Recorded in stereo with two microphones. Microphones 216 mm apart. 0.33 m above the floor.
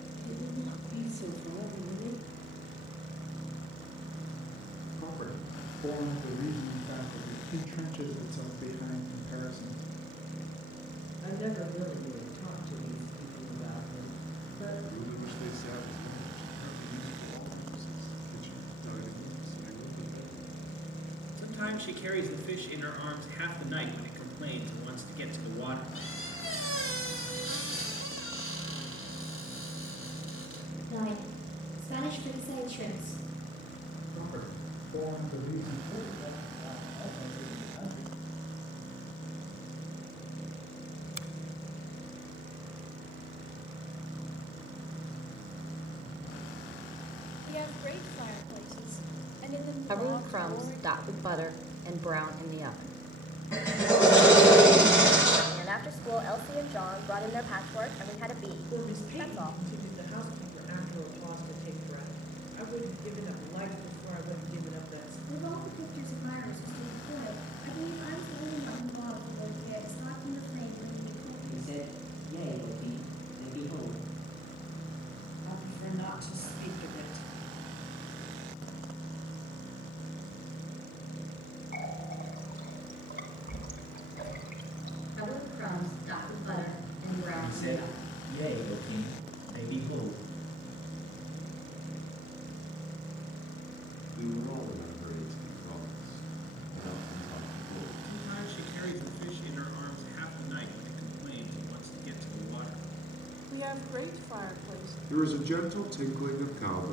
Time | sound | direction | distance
0.2 | a woman speaking | 60° left (ahead or behind) | 6.5 m
5.0 | a man speaking | 35° left (ahead or behind) | 2.5 m
11.2 | a woman speaking | 25° left (ahead or behind) | 4.5 m
14.8 | a man speaking | 65° left (ahead or behind) | 2.5 m
21.4 | a man speaking | 70° left (ahead or behind) | 3.5 m
25.9 | a squeak | 75° left (ahead or behind) | 4 m
30.9 | a woman speaking | 60° left (ahead or behind) | 8 m
34.1 | a man speaking | 70° left (ahead or behind) | 5.5 m
35.8 | a man speaking | 20° left (ahead or behind) | 5.5 m
41.2 | a finger snap | 30° right (ahead or behind) | 1.1 m
47.5 | a woman speaking | 40° left (ahead or behind) | 1.3 m
49.9 | a woman speaking | 15° right (ahead or behind) | 0.8 m
53.5 | a drill | 10° left (ahead or behind) | 6.5 m
55.5 | a woman speaking | 5° left (ahead or behind) | 1.0 m
58.7 | a woman speaking | 35° left (ahead or behind) | 5 m
65.3 | a woman speaking | 60° left (ahead or behind) | 5 m
71.4 | a man speaking | 40° left (ahead or behind) | 3 m
75.5 | a woman speaking | 50° left (ahead or behind) | 5.5 m
81.7 | a running tap | 40° left (ahead or behind) | 1.9 m
85.2 | a woman speaking | 70° left (ahead or behind) | 6 m
87.3 | a man speaking | 80° left | 6.5 m
94.2 | a man speaking | 35° left (ahead or behind) | 1.7 m
98.0 | a man speaking | 65° left (ahead or behind) | 3.5 m
103.5 | a woman speaking | 20° right (ahead or behind) | 1.1 m
105.1 | a man speaking | 55° left (ahead or behind) | 3 m